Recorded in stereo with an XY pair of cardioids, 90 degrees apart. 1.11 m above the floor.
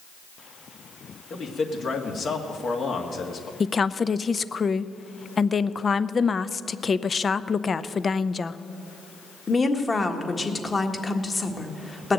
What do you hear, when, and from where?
1.3 s a man speaking: 60° left, 2 m
3.6 s a woman speaking: 40° left, 0.6 m
9.5 s a woman speaking: 30° left, 1.6 m